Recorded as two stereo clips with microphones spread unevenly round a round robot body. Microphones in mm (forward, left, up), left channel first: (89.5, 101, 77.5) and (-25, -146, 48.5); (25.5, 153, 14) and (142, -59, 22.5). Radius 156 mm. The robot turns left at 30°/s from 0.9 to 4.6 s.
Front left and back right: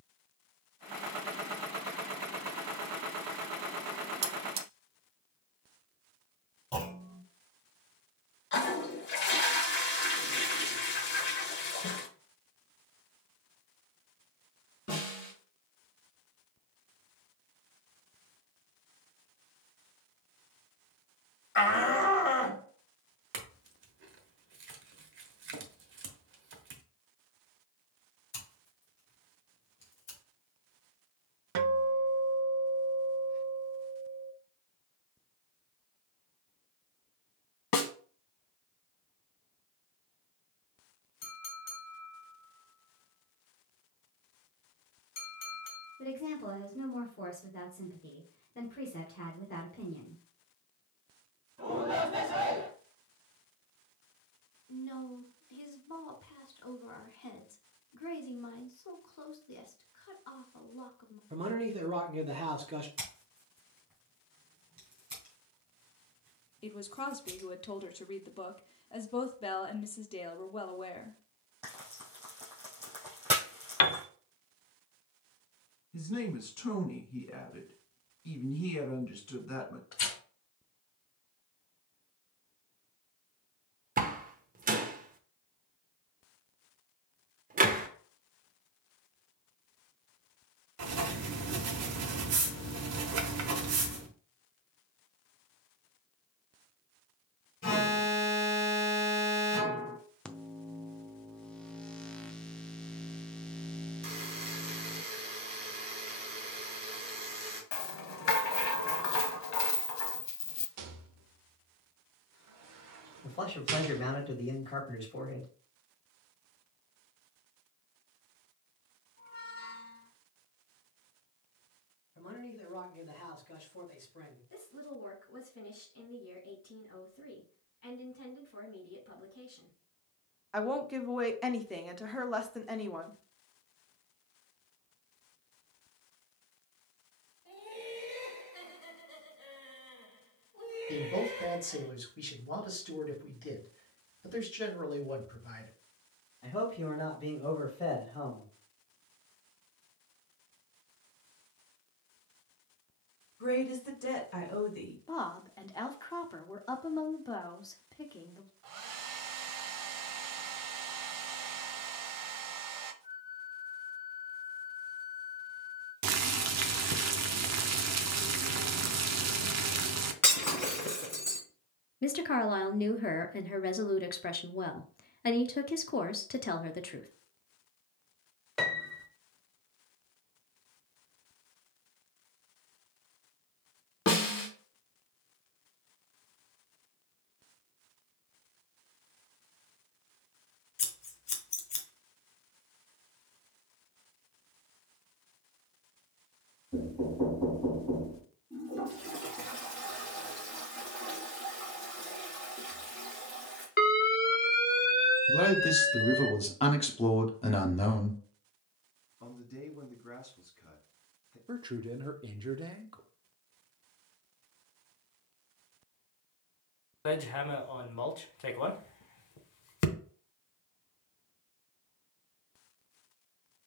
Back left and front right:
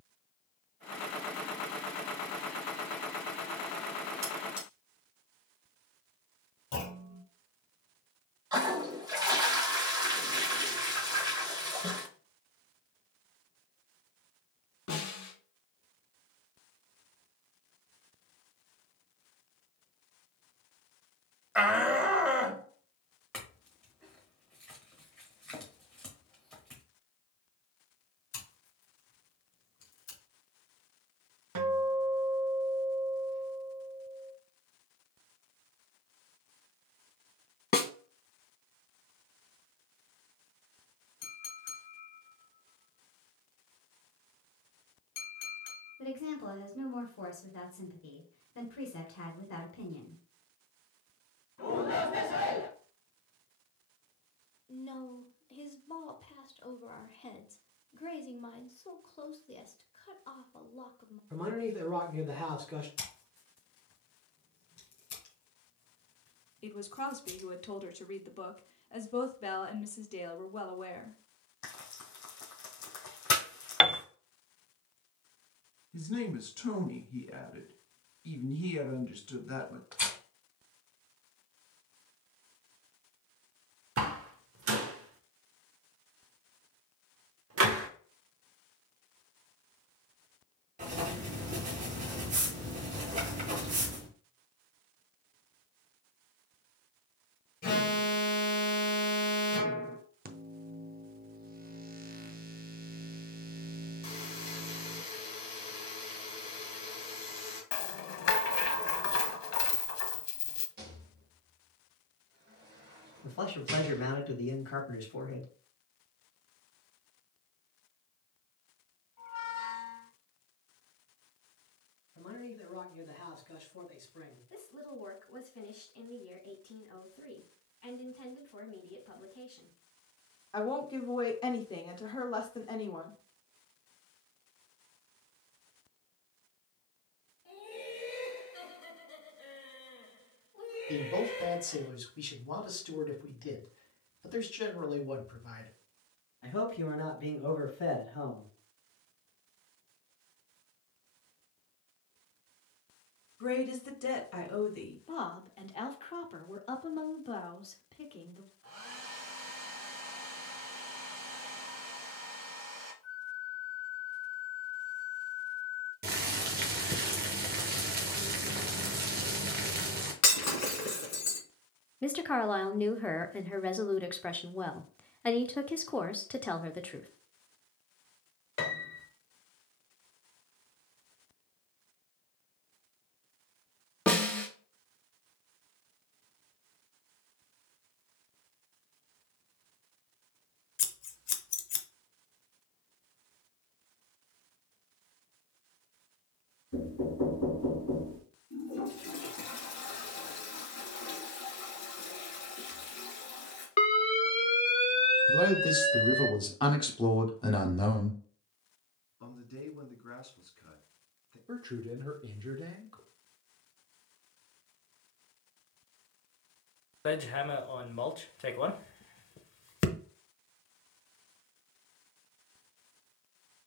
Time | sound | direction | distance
4.2 | cutlery clinking | 140° right | 0.7 m
6.7 | a clunk | 150° left | 4 m
8.5 | a toilet flushing | 15° left | 1.1 m
14.9 | a snare drum | 125° left | 4 m
21.6 | a shout | 25° left | 1.9 m
23.3 | a clink | 155° right | 1.2 m
28.3 | scissors | 115° left | 3 m
31.6 | a guitar | 90° right | 0.5 m
37.7 | a snare drum | 65° left | 0.8 m
41.2 | a clink | 100° left | 2 m
46.0 | a woman speaking | 120° left | 1.4 m
51.6 | a shout | 165° left | 2.5 m
54.7 | a woman speaking | 60° left | 1.4 m
61.3 | a man speaking | 140° right | 1.2 m
63.0 | scissors | 160° left | 3 m
66.6 | a woman speaking | 125° left | 0.8 m
71.6 | frying | 160° left | 3 m
73.8 | a piano | 25° left | 0.7 m
75.9 | a woman speaking | 95° left | 2.5 m
79.9 | tearing paper | 20° left | 1.5 m
84.0 | a door slam | 65° right | 0.9 m
90.8 | writing | 125° right | 1.2 m
97.6 | an alarm | 95° left | 2.5 m
100.2 | a microwave | 30° right | 0.6 m
104.0 | a buzzer | 175° right | 1.8 m
107.7 | a rattle | 100° left | 0.8 m
110.8 | a rattle | 115° right | 0.8 m
113.2 | a man speaking | 135° left | 3 m
119.2 | a squeak | 125° left | 0.7 m
122.2 | a man speaking | 120° left | 3.5 m
124.5 | a woman speaking | 115° left | 4 m
130.5 | a woman speaking | 170° left | 0.9 m
137.4 | laughter | 120° left | 3 m
140.9 | a man speaking | 115° left | 2.5 m
146.4 | a man speaking | 135° left | 3 m
153.4 | a woman speaking | 120° left | 2.0 m
155.1 | a woman speaking | 140° left | 0.9 m
158.6 | a hair dryer | 110° right | 0.8 m
163.0 | a flute | 125° left | 3 m
166.0 | boiling | 115° right | 0.6 m
170.2 | breaking glass | 150° left | 3 m
172.0 | a woman speaking | 45° left | 0.8 m
178.6 | a piano | 155° left | 0.8 m
184.1 | a snare drum | 35° left | 1.9 m
190.8 | scissors | 135° left | 0.8 m
196.7 | knocking | 150° left | 3.5 m
198.5 | a toilet flushing | 150° left | 2 m
203.8 | an alarm | 100° left | 1.2 m
205.3 | a man speaking | 110° left | 1.1 m
209.2 | a man speaking | 115° left | 4 m
211.5 | a man speaking | 110° right | 0.7 m
217.1 | hammering | 80° left | 0.9 m